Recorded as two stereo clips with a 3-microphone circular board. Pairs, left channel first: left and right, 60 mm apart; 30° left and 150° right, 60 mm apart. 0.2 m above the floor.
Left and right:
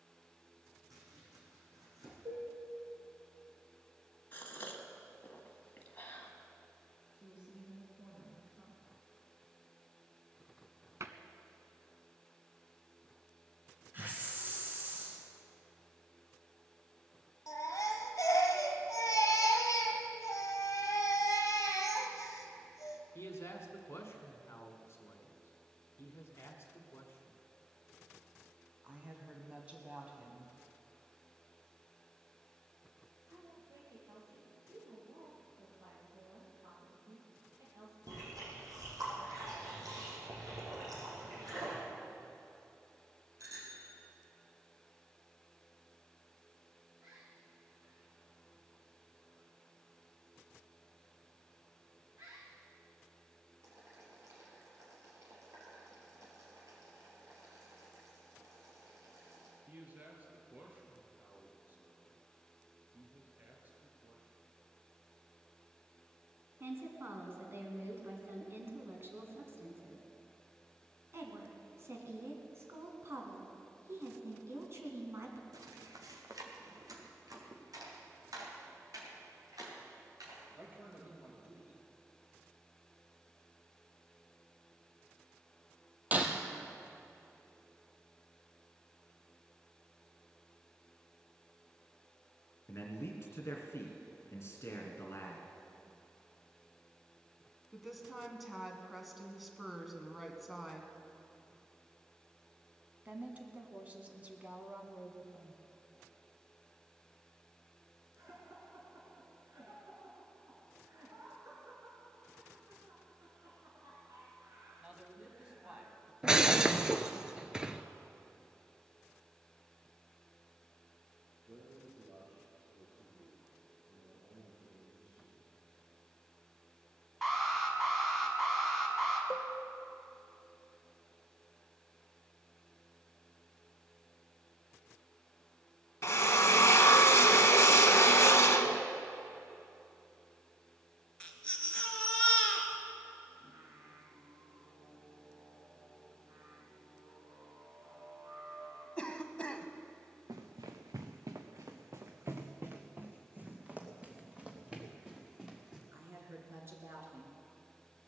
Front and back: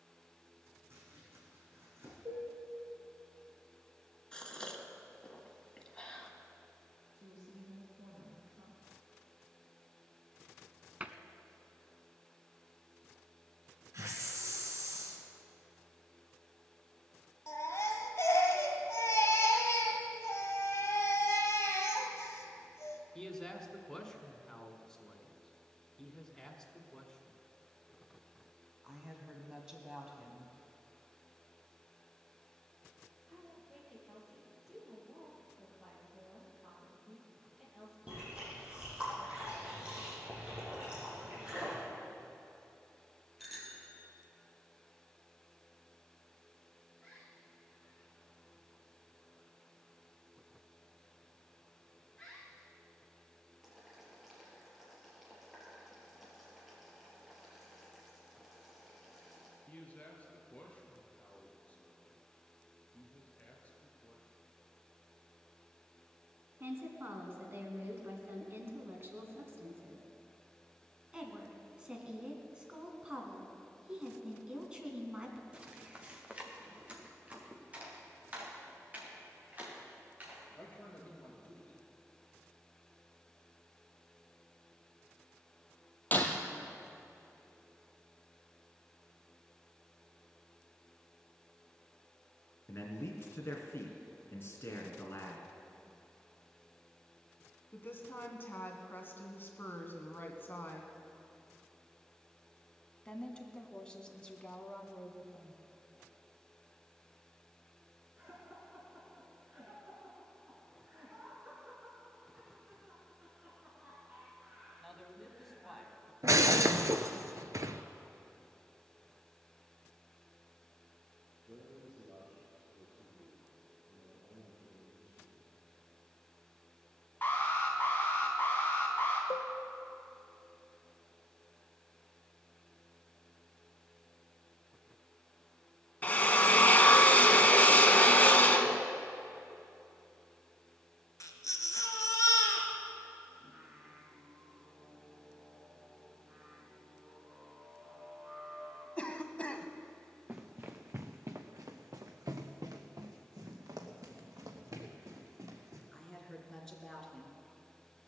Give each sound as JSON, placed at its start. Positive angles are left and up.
{"t": 0.9, "sound": "chopping", "azimuth_deg": -105, "distance_m": 5.5}
{"t": 2.2, "sound": "dishes clattering", "azimuth_deg": -110, "distance_m": 4.0}
{"t": 4.3, "sound": "a gasp", "azimuth_deg": 85, "distance_m": 1.5}
{"t": 7.1, "sound": "a woman speaking", "azimuth_deg": -170, "distance_m": 2.0}
{"t": 11.0, "sound": "a cupboard door", "azimuth_deg": -90, "distance_m": 0.8}
{"t": 13.9, "sound": "a hiss", "azimuth_deg": -140, "distance_m": 2.5}
{"t": 17.5, "sound": "a baby crying", "azimuth_deg": 65, "distance_m": 1.9}
{"t": 23.1, "sound": "a man speaking", "azimuth_deg": 105, "distance_m": 1.4}
{"t": 28.8, "sound": "a woman speaking", "azimuth_deg": -90, "distance_m": 1.7}
{"t": 33.3, "sound": "a woman speaking", "azimuth_deg": -65, "distance_m": 4.5}
{"t": 38.1, "sound": "chewing", "azimuth_deg": -80, "distance_m": 5.5}
{"t": 43.4, "sound": "a bicycle bell", "azimuth_deg": -60, "distance_m": 3.5}
{"t": 47.0, "sound": "a bird", "azimuth_deg": -50, "distance_m": 2.5}
{"t": 53.6, "sound": "boiling", "azimuth_deg": -65, "distance_m": 4.0}
{"t": 59.7, "sound": "a man speaking", "azimuth_deg": -35, "distance_m": 3.0}
{"t": 66.6, "sound": "a woman speaking", "azimuth_deg": -120, "distance_m": 2.0}
{"t": 71.1, "sound": "a woman speaking", "azimuth_deg": -80, "distance_m": 2.5}
{"t": 75.5, "sound": "footsteps", "azimuth_deg": -80, "distance_m": 2.5}
{"t": 80.5, "sound": "a man speaking", "azimuth_deg": -35, "distance_m": 4.0}
{"t": 86.1, "sound": "breaking glass", "azimuth_deg": -30, "distance_m": 1.6}
{"t": 92.7, "sound": "a man speaking", "azimuth_deg": 60, "distance_m": 2.5}
{"t": 97.7, "sound": "a woman speaking", "azimuth_deg": 0, "distance_m": 1.7}
{"t": 103.0, "sound": "a woman speaking", "azimuth_deg": -40, "distance_m": 1.4}
{"t": 108.2, "sound": "laughter", "azimuth_deg": -90, "distance_m": 2.5}
{"t": 114.8, "sound": "a man speaking", "azimuth_deg": -55, "distance_m": 1.5}
{"t": 116.2, "sound": "breaking glass", "azimuth_deg": -170, "distance_m": 0.8}
{"t": 121.5, "sound": "a man speaking", "azimuth_deg": -75, "distance_m": 4.0}
{"t": 127.2, "sound": "an alarm", "azimuth_deg": 0, "distance_m": 2.5}
{"t": 129.3, "sound": "a cowbell", "azimuth_deg": 5, "distance_m": 1.5}
{"t": 136.0, "sound": "a drill", "azimuth_deg": 80, "distance_m": 0.9}
{"t": 141.2, "sound": "a baby crying", "azimuth_deg": 20, "distance_m": 1.7}
{"t": 143.4, "sound": "singing", "azimuth_deg": -90, "distance_m": 2.0}
{"t": 149.0, "sound": "a cough", "azimuth_deg": 50, "distance_m": 1.1}
{"t": 150.3, "sound": "running footsteps", "azimuth_deg": -90, "distance_m": 1.3}
{"t": 155.9, "sound": "a woman speaking", "azimuth_deg": -50, "distance_m": 2.5}